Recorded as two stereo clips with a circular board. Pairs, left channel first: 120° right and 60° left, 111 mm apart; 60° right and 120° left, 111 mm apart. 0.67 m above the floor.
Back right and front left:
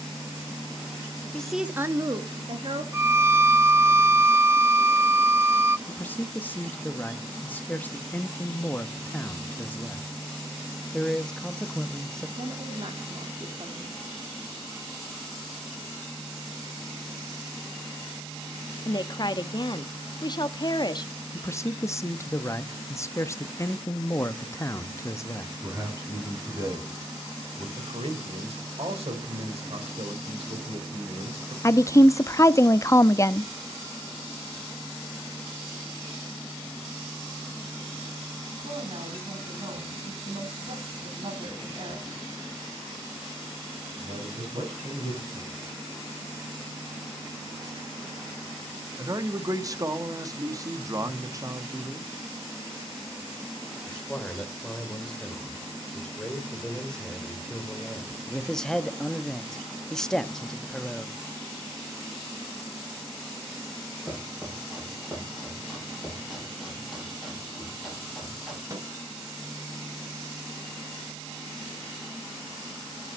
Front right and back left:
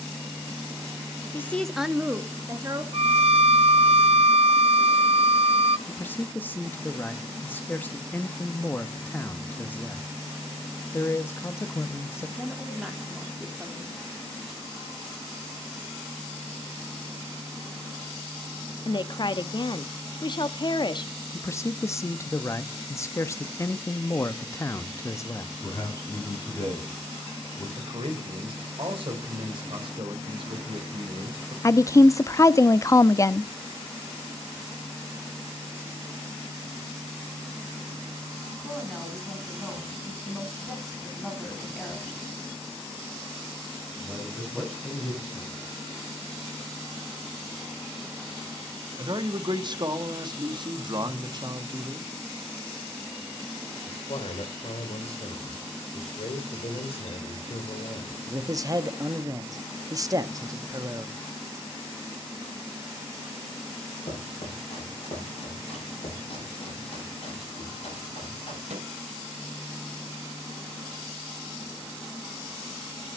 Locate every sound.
1.3 s a woman speaking: 55° right, 0.8 m; by 2.8 s 65° left, 1.4 m
2.9 s a violin: 125° left, 0.6 m
5.9 s a man speaking: 80° right, 1.0 m
10.9 s a man speaking: 40° right, 0.7 m
12.4 s a woman speaking: 35° left, 1.6 m
18.9 s a woman speaking: 85° right, 0.7 m
21.3 s a man speaking: 85° right, 0.6 m
25.6 s a man speaking: straight ahead, 7.5 m
27.8 s a man speaking: 85° left, 3.5 m
31.6 s a woman speaking: 85° right, 0.5 m
38.6 s a woman speaking: 30° left, 5 m
44.0 s a man speaking: 25° left, 4 m
49.0 s a man speaking: 100° left, 1.2 m
53.9 s a man speaking: 35° right, 2.5 m
58.3 s a man speaking: 160° left, 0.8 m
64.0 s chopping: 25° right, 7.5 m
68.7 s a microwave: 120° left, 2.0 m